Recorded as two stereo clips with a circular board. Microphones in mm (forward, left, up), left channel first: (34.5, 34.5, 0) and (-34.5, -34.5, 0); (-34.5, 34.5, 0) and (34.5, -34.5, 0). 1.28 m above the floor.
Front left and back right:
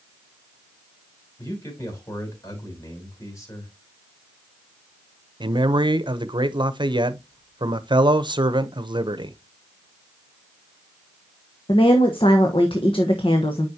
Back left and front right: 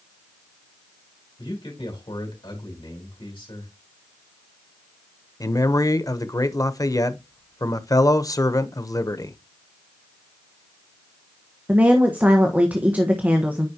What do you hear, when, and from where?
1.4 s a man speaking: 105° left, 4 m
5.4 s a man speaking: 170° right, 0.8 m
11.7 s a woman speaking: 30° left, 1.2 m